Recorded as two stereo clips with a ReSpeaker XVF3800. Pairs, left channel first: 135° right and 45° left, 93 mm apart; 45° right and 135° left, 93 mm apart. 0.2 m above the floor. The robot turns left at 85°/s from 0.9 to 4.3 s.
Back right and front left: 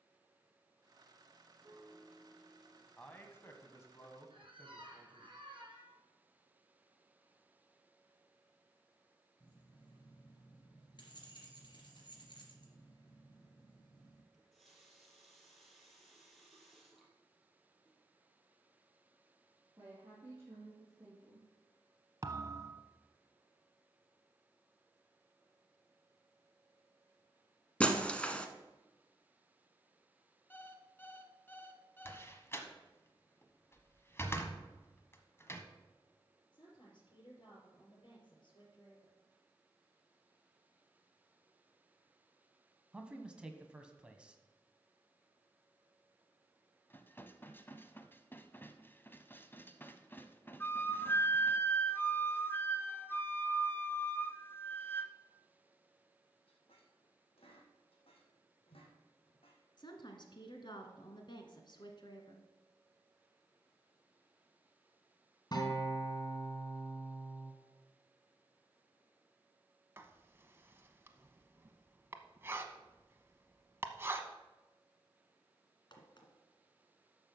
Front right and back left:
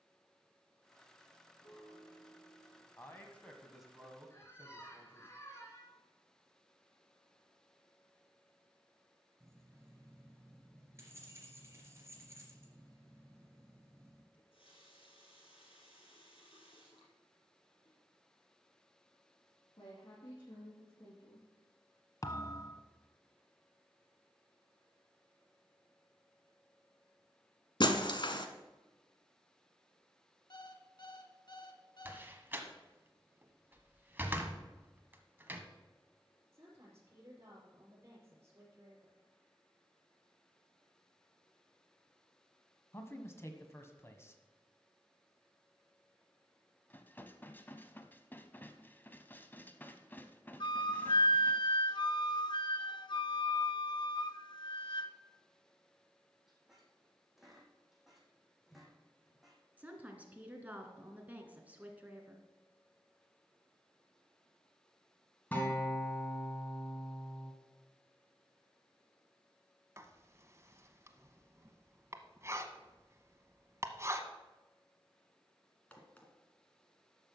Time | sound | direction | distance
1.6 | a piano | 20° left | 1.8 m
3.0 | a man speaking | 70° right | 1.7 m
4.3 | a squeak | 15° left | 3 m
9.4 | keys jangling | 165° right | 2.5 m
14.3 | a running tap | 45° right | 3.5 m
19.8 | a woman speaking | 20° right | 5 m
22.2 | a thud | straight ahead | 1.0 m
27.8 | breaking glass | 60° right | 1.0 m
30.5 | an alarm clock | 70° right | 0.9 m
32.0 | a door slam | 175° right | 1.2 m
36.5 | a woman speaking | 165° right | 5 m
42.9 | a man speaking | 25° right | 1.3 m
46.9 | dishes clattering | 95° right | 0.8 m
50.6 | a flute | 70° right | 0.8 m
56.5 | a squeak | 140° right | 2 m
59.8 | a woman speaking | 155° right | 1.8 m
65.5 | a guitar | 115° right | 2 m
70.0 | writing | 95° left | 1.0 m
75.9 | a crack | 115° right | 1.8 m